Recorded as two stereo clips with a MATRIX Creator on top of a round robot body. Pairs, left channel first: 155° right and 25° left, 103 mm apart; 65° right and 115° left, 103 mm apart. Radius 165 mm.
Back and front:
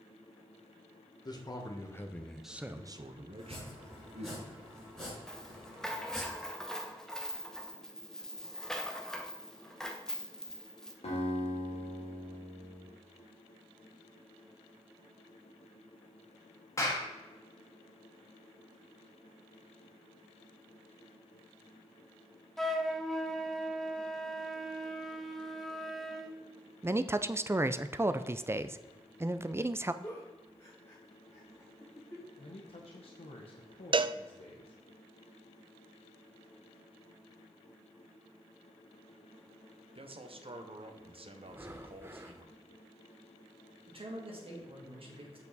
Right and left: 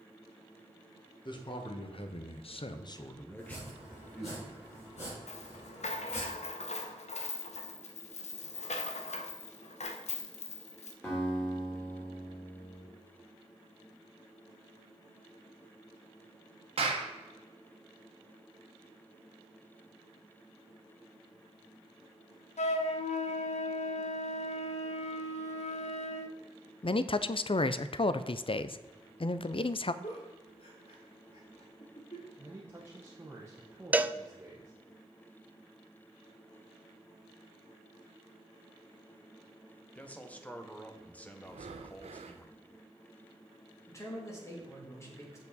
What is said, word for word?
This property of having a sense or direction. Many touching stories are told of these days, and in the meetings held. Many touching stories are told of these days. Guess I'll start her up and send out some calls. Determine the state board which should be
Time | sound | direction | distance
1.2 | a man speaking | 110° right | 1.8 m
3.4 | chopping | 75° right | 3 m
5.3 | a rattle | 70° right | 0.9 m
11.0 | a guitar | 140° right | 3 m
16.8 | a clap | 140° left | 1.4 m
22.6 | a flute | 70° right | 0.6 m
26.8 | a man speaking | 40° right | 0.5 m
30.0 | a giggle | 90° right | 1.0 m
32.4 | a man speaking | straight behind | 1.1 m
33.9 | a cowbell | 40° left | 0.5 m
40.0 | a man speaking | 10° left | 1.2 m
41.5 | breathing | 90° left | 0.5 m
43.9 | a man speaking | 5° right | 2.5 m